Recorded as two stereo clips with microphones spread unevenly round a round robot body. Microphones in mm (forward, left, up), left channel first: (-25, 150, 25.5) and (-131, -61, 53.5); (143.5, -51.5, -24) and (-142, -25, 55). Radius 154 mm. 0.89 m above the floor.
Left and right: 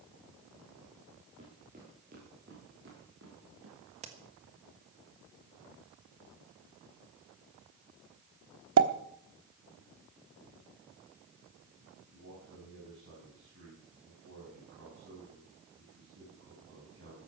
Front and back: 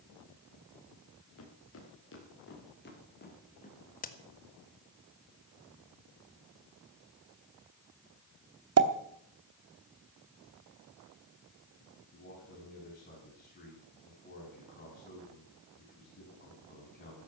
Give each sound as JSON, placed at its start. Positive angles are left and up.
{"t": 1.4, "sound": "footsteps", "azimuth_deg": -45, "distance_m": 5.0}
{"t": 4.0, "sound": "a crack", "azimuth_deg": -50, "distance_m": 1.3}
{"t": 8.8, "sound": "a pop", "azimuth_deg": -145, "distance_m": 1.2}
{"t": 12.1, "sound": "a man speaking", "azimuth_deg": -65, "distance_m": 6.0}